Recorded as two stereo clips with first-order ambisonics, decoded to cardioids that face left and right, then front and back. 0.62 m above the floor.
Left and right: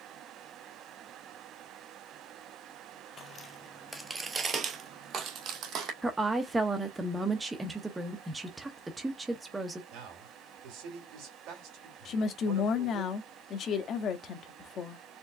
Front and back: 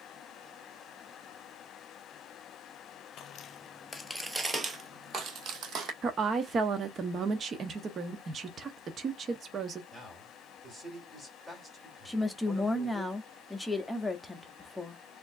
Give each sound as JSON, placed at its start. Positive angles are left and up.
{"t": 3.2, "sound": "footsteps", "azimuth_deg": 35, "distance_m": 0.8}
{"t": 6.0, "sound": "a woman speaking", "azimuth_deg": -165, "distance_m": 0.6}
{"t": 9.9, "sound": "a man speaking", "azimuth_deg": -100, "distance_m": 2.5}
{"t": 12.1, "sound": "a woman speaking", "azimuth_deg": 85, "distance_m": 0.7}